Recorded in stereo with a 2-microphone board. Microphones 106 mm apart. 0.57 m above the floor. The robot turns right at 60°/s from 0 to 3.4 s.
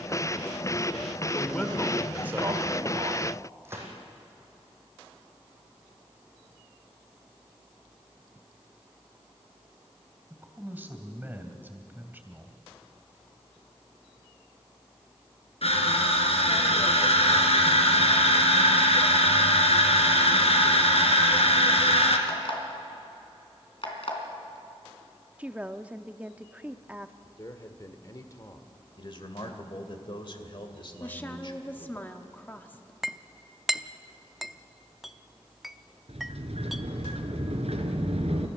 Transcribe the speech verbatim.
Coolness of men is intentional. She rose and began to creep after. There had been any talk. It is remarkable that those who held this language... The shadow of a smile crossed.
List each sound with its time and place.
1.3 s a man speaking: 145° left, 2.5 m; by 3.2 s 105° right, 2.5 m
3.6 s a gunshot: 20° right (ahead or behind), 4 m
10.3 s a man speaking: 15° right (ahead or behind), 2.5 m
15.6 s crushing: 70° left (ahead or behind), 2.5 m
22.3 s an alarm clock: 60° left (ahead or behind), 3.5 m
25.4 s a woman speaking: 15° right (ahead or behind), 0.7 m
27.2 s a man speaking: 35° left (ahead or behind), 1.5 m
29.0 s a man speaking: 50° left (ahead or behind), 2 m
31.0 s a woman speaking: 15° left (ahead or behind), 1.2 m
33.0 s a clink: 5° right (ahead or behind), 0.6 m
36.1 s a sliding door: 75° right (ahead or behind), 1.9 m